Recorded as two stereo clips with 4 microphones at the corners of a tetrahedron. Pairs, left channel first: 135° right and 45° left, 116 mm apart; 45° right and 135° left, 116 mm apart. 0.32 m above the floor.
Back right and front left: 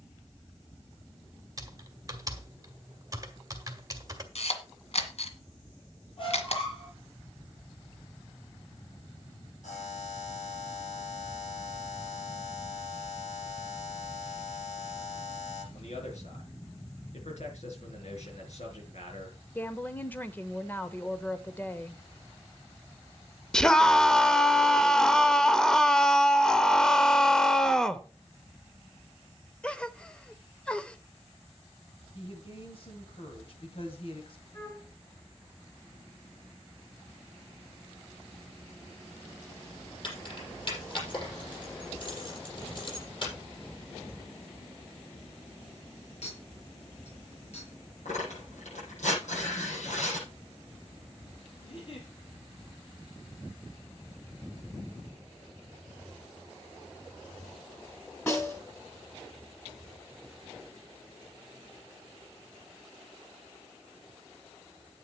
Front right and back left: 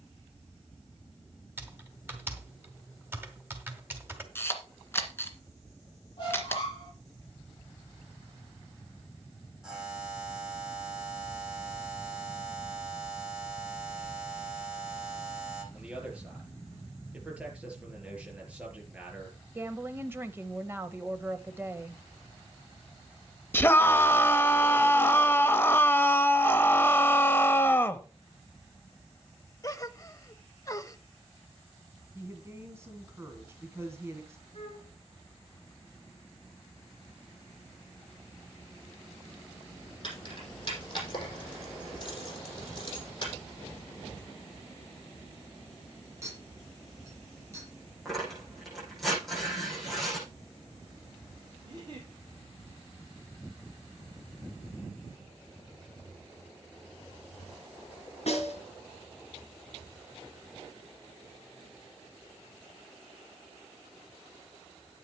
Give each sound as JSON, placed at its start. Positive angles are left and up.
{"t": 1.6, "sound": "typing on a keyboard", "azimuth_deg": 80, "distance_m": 1.8}
{"t": 4.3, "sound": "a camera shutter", "azimuth_deg": -115, "distance_m": 1.8}
{"t": 6.2, "sound": "a squeak", "azimuth_deg": -95, "distance_m": 5.5}
{"t": 9.6, "sound": "a buzzer", "azimuth_deg": -140, "distance_m": 8.5}
{"t": 15.7, "sound": "a man speaking", "azimuth_deg": -145, "distance_m": 5.5}
{"t": 19.6, "sound": "a woman speaking", "azimuth_deg": 170, "distance_m": 1.0}
{"t": 23.5, "sound": "a scream", "azimuth_deg": -60, "distance_m": 0.8}
{"t": 29.6, "sound": "a gasp", "azimuth_deg": -65, "distance_m": 0.8}
{"t": 32.1, "sound": "a woman speaking", "azimuth_deg": -160, "distance_m": 2.5}
{"t": 34.5, "sound": "a flute", "azimuth_deg": -80, "distance_m": 3.5}
{"t": 40.0, "sound": "keys jangling", "azimuth_deg": -90, "distance_m": 6.5}
{"t": 46.2, "sound": "a clink", "azimuth_deg": -160, "distance_m": 6.5}
{"t": 48.0, "sound": "tearing paper", "azimuth_deg": -135, "distance_m": 9.0}
{"t": 51.6, "sound": "a giggle", "azimuth_deg": -175, "distance_m": 4.0}
{"t": 58.3, "sound": "a snare drum", "azimuth_deg": -70, "distance_m": 3.0}